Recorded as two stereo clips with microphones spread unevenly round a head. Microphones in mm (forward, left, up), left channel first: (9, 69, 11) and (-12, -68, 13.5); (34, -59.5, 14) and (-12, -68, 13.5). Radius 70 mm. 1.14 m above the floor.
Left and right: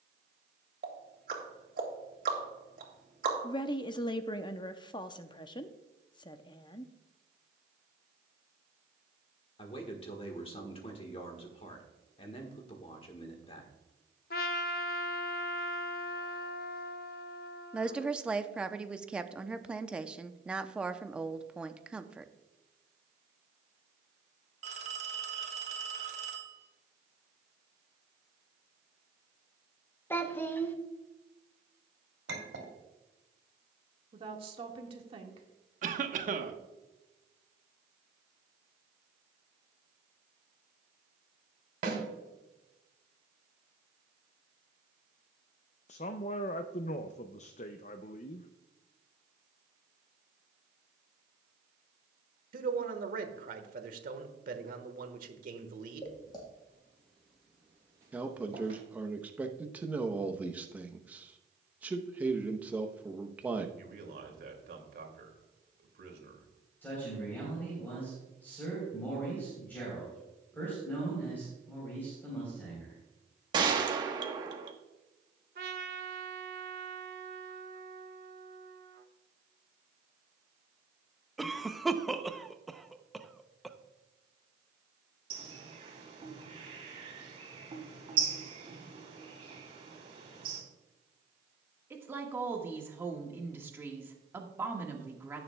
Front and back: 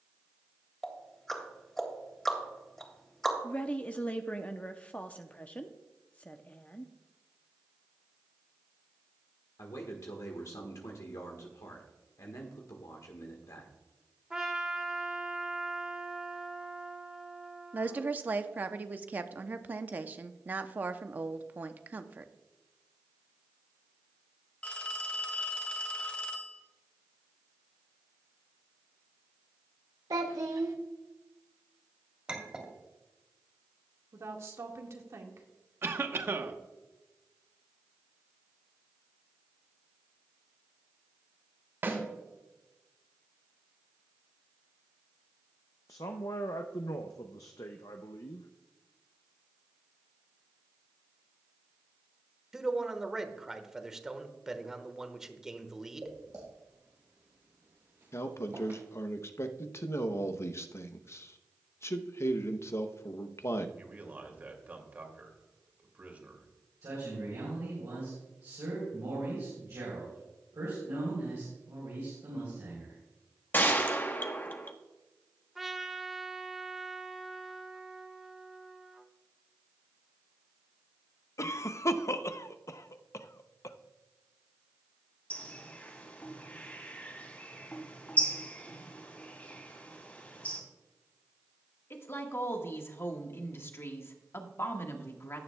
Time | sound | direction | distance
0.8 | ticking | 70° right | 2.5 m
3.4 | a woman speaking | 55° left | 0.6 m
9.6 | a man speaking | 30° left | 1.4 m
14.3 | a trumpet | 105° left | 0.5 m
17.7 | a woman speaking | straight behind | 0.6 m
24.6 | a phone ringing | 55° right | 1.5 m
30.1 | a child speaking | 155° left | 1.0 m
32.3 | a clink | 100° right | 2.5 m
34.1 | a woman speaking | 150° right | 1.8 m
35.8 | a cough | 135° right | 1.2 m
41.8 | a snare drum | 130° right | 3.5 m
45.9 | a man speaking | 35° left | 0.5 m
52.5 | a man speaking | 90° right | 1.3 m
56.0 | footsteps | 135° left | 3.5 m
58.1 | a man speaking | 20° right | 0.8 m
63.8 | a man speaking | 115° right | 2.5 m
66.8 | a man speaking | 160° left | 4 m
73.5 | a gunshot | 40° right | 1.2 m
75.5 | a trumpet | 85° right | 1.5 m
81.4 | a cough | 10° right | 0.7 m
85.3 | a bird | 45° right | 3 m
91.9 | a woman speaking | 25° right | 1.6 m